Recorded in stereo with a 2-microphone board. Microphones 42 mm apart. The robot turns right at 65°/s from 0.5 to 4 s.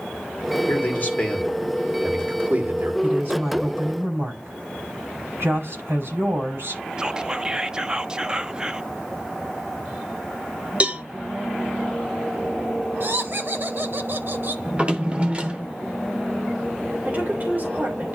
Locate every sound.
0.7 s a man speaking: 105° left, 1.9 m; by 2.9 s 110° right, 1.9 m
3.0 s a woman speaking: 145° right, 4 m; by 6.8 s 85° right, 4 m
7.0 s whispering: 20° right (ahead or behind), 0.5 m
10.8 s a cowbell: 30° right (ahead or behind), 0.9 m
13.0 s laughter: 60° right (ahead or behind), 3 m
14.7 s a drawer: 30° right (ahead or behind), 1.1 m
17.1 s a woman speaking: 45° right (ahead or behind), 2.5 m